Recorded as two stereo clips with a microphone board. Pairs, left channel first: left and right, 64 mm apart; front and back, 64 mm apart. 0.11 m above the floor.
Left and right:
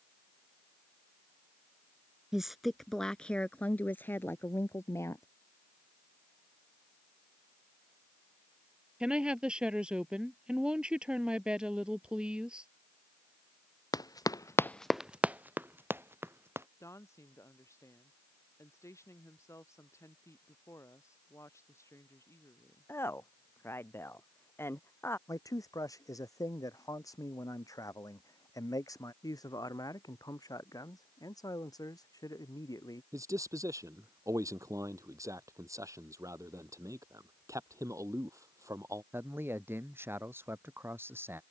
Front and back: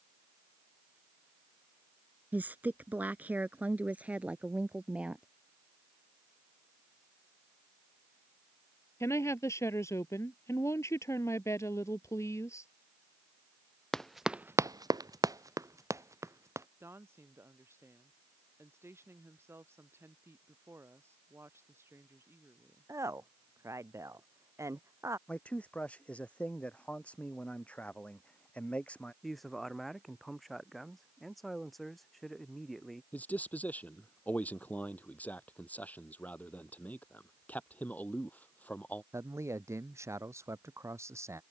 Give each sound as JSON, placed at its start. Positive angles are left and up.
{"t": 2.3, "sound": "a woman speaking", "azimuth_deg": -160}
{"t": 9.0, "sound": "a woman speaking", "azimuth_deg": -20}
{"t": 13.9, "sound": "running footsteps", "azimuth_deg": 80}
{"t": 16.8, "sound": "a woman speaking", "azimuth_deg": 130}
{"t": 22.9, "sound": "a woman speaking", "azimuth_deg": 140}
{"t": 25.3, "sound": "a man speaking", "azimuth_deg": 70}
{"t": 29.2, "sound": "a man speaking", "azimuth_deg": 85}
{"t": 33.1, "sound": "a man speaking", "azimuth_deg": -65}
{"t": 39.1, "sound": "a man speaking", "azimuth_deg": -140}